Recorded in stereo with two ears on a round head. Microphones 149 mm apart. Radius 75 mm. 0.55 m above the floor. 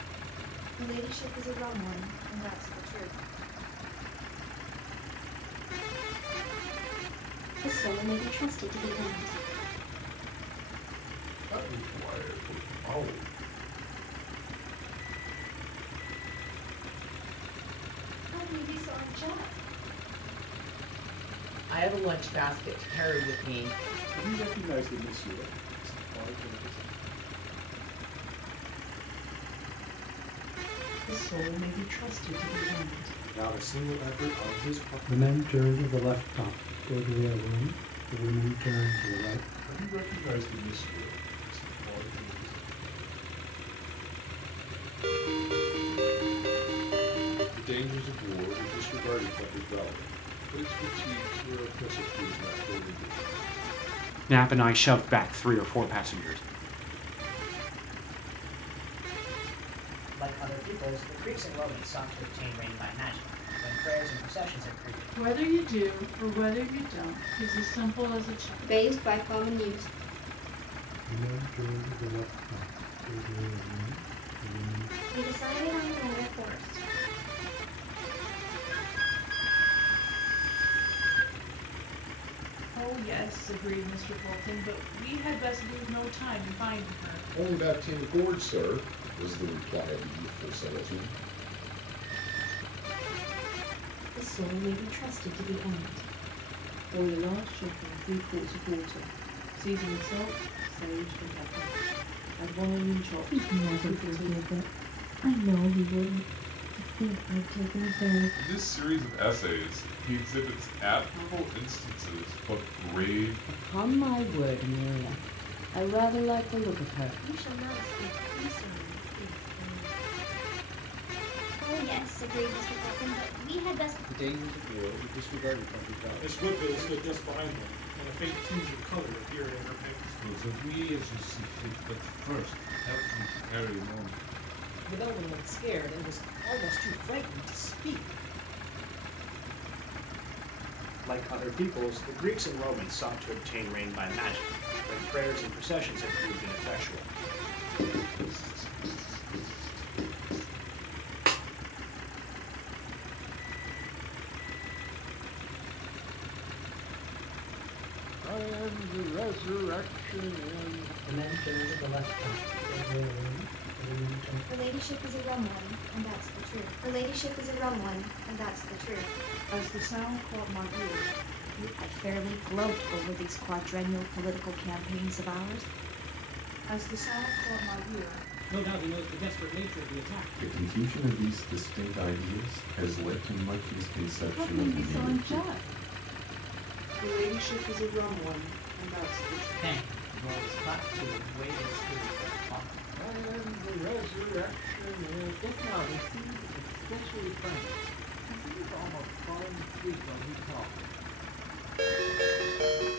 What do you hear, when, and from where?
0.8 s a woman speaking: 35° right (ahead or behind), 1.6 m; by 3.2 s 5° left (ahead or behind), 2 m
7.6 s a woman speaking: 25° left (ahead or behind), 1.4 m
11.5 s a man speaking: 30° right (ahead or behind), 3 m
18.3 s a woman speaking: 20° right (ahead or behind), 3 m
21.7 s a woman speaking: 55° right (ahead or behind), 1.9 m
24.1 s a man speaking: 15° left (ahead or behind), 1.0 m
31.1 s a woman speaking: 55° left (ahead or behind), 2.5 m
33.3 s a man speaking: 35° left (ahead or behind), 1.1 m
35.1 s a man speaking: 15° left (ahead or behind), 1.0 m
39.6 s a man speaking: 60° left (ahead or behind), 2.5 m
45.0 s a ringtone: 35° right (ahead or behind), 0.7 m
47.6 s a man speaking: 40° left (ahead or behind), 1.1 m
54.3 s a man speaking: 5° left (ahead or behind), 0.6 m
60.2 s a man speaking: 20° right (ahead or behind), 3 m
65.2 s a woman speaking: 60° left (ahead or behind), 3 m
68.6 s a woman speaking: 45° left (ahead or behind), 1.2 m
71.1 s a man speaking: 55° right (ahead or behind), 1.6 m
75.1 s a woman speaking: 30° right (ahead or behind), 1.6 m
78.7 s a flute: 5° right (ahead or behind), 2 m
82.8 s a woman speaking: 70° left (ahead or behind), 3 m
87.3 s a man speaking: 45° right (ahead or behind), 2.0 m
94.2 s a woman speaking: 15° right (ahead or behind), 1.3 m
96.9 s a woman speaking: 30° right (ahead or behind), 0.9 m
103.3 s a woman speaking: 10° right (ahead or behind), 0.6 m
108.4 s a man speaking: 25° left (ahead or behind), 2 m
113.5 s a woman speaking: 30° left (ahead or behind), 0.8 m
117.2 s a woman speaking: 65° left (ahead or behind), 1.5 m
121.6 s a woman speaking: 40° left (ahead or behind), 0.9 m
124.1 s a man speaking: 50° right (ahead or behind), 2.0 m
126.2 s a man speaking: 55° left (ahead or behind), 1.8 m
130.0 s a man speaking: 45° right (ahead or behind), 3 m
134.9 s a man speaking: 40° left (ahead or behind), 1.3 m
141.0 s a man speaking: centre (ahead or behind), 1.4 m
147.8 s writing: 60° left (ahead or behind), 1.6 m
151.3 s a snare drum: 55° right (ahead or behind), 0.6 m
158.2 s a man speaking: 10° left (ahead or behind), 0.6 m
161.0 s a man speaking: 60° left (ahead or behind), 2.5 m
164.5 s a woman speaking: 35° right (ahead or behind), 1.1 m
166.8 s a woman speaking: 5° left (ahead or behind), 1.7 m
169.5 s a woman speaking: 10° right (ahead or behind), 1.0 m
171.8 s a woman speaking: centre (ahead or behind), 0.8 m
176.7 s a woman speaking: 25° right (ahead or behind), 3 m
178.5 s a man speaking: 20° right (ahead or behind), 0.7 m
180.4 s a man speaking: 25° right (ahead or behind), 3 m
184.4 s a woman speaking: 15° right (ahead or behind), 0.6 m
187.0 s a woman speaking: 45° right (ahead or behind), 1.3 m
189.6 s a man speaking: 5° right (ahead or behind), 2.5 m
193.0 s a man speaking: 55° right (ahead or behind), 3 m
195.4 s a man speaking: 25° left (ahead or behind), 1.1 m
201.8 s a ringtone: 50° right (ahead or behind), 0.7 m